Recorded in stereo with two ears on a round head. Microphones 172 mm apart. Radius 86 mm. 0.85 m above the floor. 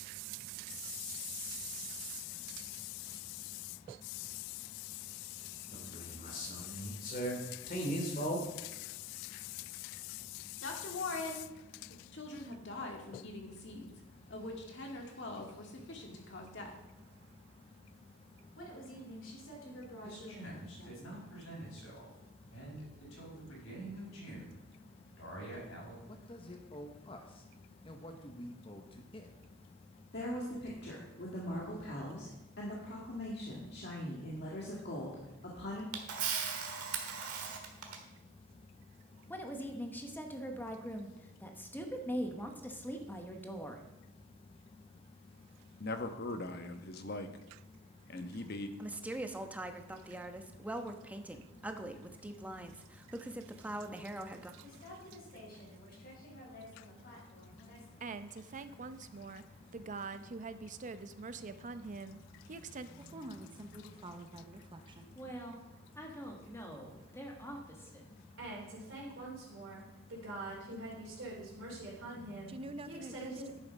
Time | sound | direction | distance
5.7 | a man speaking | 45° left (ahead or behind) | 3 m
10.6 | a woman speaking | 75° left (ahead or behind) | 1.9 m
12.1 | a woman speaking | 60° left (ahead or behind) | 1.9 m
18.6 | a woman speaking | 70° left (ahead or behind) | 3.5 m
20.0 | a man speaking | 85° left | 5.5 m
26.1 | a man speaking | 25° left (ahead or behind) | 0.9 m
30.1 | a woman speaking | 55° left (ahead or behind) | 1.8 m
35.9 | a camera shutter | 85° right | 1.6 m
39.3 | a woman speaking | 10° left (ahead or behind) | 1.1 m
45.8 | a man speaking | 55° left (ahead or behind) | 0.9 m
48.8 | a woman speaking | 10° right (ahead or behind) | 0.9 m
54.6 | a woman speaking | 50° left (ahead or behind) | 4.5 m
58.0 | a woman speaking | 40° right (ahead or behind) | 0.6 m
63.0 | a woman speaking | 25° right (ahead or behind) | 0.9 m
65.2 | a woman speaking | 15° left (ahead or behind) | 1.5 m
68.4 | a woman speaking | 75° right (ahead or behind) | 3 m
72.5 | a woman speaking | 30° right (ahead or behind) | 0.5 m